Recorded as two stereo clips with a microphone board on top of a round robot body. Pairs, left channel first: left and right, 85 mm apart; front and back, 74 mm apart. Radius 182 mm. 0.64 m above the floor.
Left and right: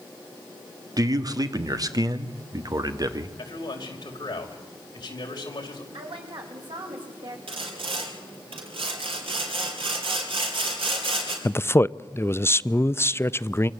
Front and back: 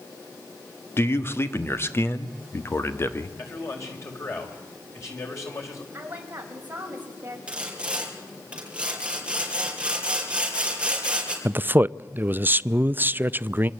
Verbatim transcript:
Do you sleep in your skin? Retorted Debbie. After lunch, he took her out, and she never so much as... I went up and saw Missus Fairchild. At the foot, there was a smooth stretch of green.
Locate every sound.
1.0 s a man speaking: 55° right, 1.7 m
3.4 s a man speaking: 50° left, 5 m
5.9 s a woman speaking: 110° right, 5 m
7.5 s sawing: 105° right, 3 m
11.4 s a man speaking: 135° left, 0.7 m